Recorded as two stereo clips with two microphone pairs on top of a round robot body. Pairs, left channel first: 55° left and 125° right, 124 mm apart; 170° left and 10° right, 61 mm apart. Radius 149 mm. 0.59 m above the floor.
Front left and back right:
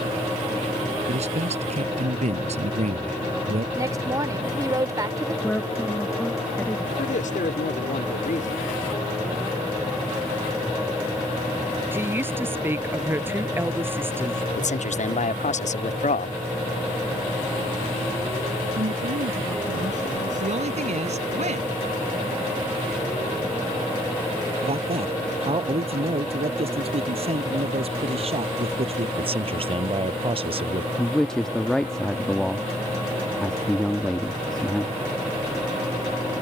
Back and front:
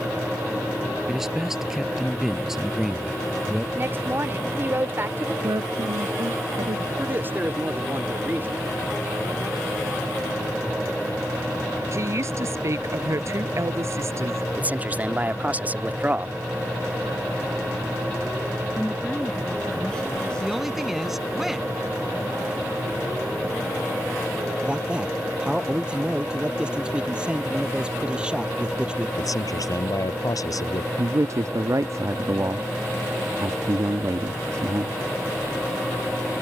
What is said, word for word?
It is best kept indoors and grounded, correct? Next morning, we rode back to the club. Maybe it's there more than one reason. She used to speak of her two elder sisters. It centers them by a process of withdrawal. The only thing is, when? About that, how are we to know to what distance we can send one of those pretty shots with which we... It centers them by a process of withdrawal. And which is the right side of the wall? Asked the young lady. Mm-hmm.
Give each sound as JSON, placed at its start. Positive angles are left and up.
{"t": 1.1, "sound": "a man speaking", "azimuth_deg": -95}
{"t": 3.8, "sound": "a woman speaking", "azimuth_deg": -65}
{"t": 5.4, "sound": "a woman speaking", "azimuth_deg": -30}
{"t": 7.0, "sound": "a man speaking", "azimuth_deg": 45}
{"t": 11.9, "sound": "a woman speaking", "azimuth_deg": -55}
{"t": 14.6, "sound": "a man speaking", "azimuth_deg": 50}
{"t": 18.8, "sound": "a woman speaking", "azimuth_deg": -115}
{"t": 20.4, "sound": "a woman speaking", "azimuth_deg": -100}
{"t": 24.6, "sound": "a man speaking", "azimuth_deg": -85}
{"t": 29.2, "sound": "a man speaking", "azimuth_deg": -170}
{"t": 31.0, "sound": "a man speaking", "azimuth_deg": -35}